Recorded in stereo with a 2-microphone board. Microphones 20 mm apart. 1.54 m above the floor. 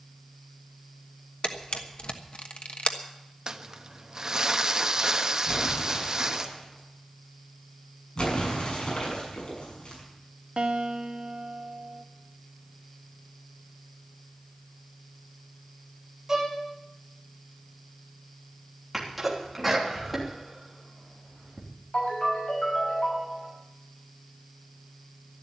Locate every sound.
1.4 s a camera shutter: 65° left (ahead or behind), 1.3 m
3.5 s crumpling: 30° right (ahead or behind), 0.9 m
5.5 s an explosion: 65° left (ahead or behind), 6.5 m
10.6 s a guitar: 70° right (ahead or behind), 1.7 m
16.3 s a violin: 15° right (ahead or behind), 6.5 m
18.9 s a sneeze: 5° left (ahead or behind), 3 m
21.9 s a ringtone: 55° left (ahead or behind), 6.5 m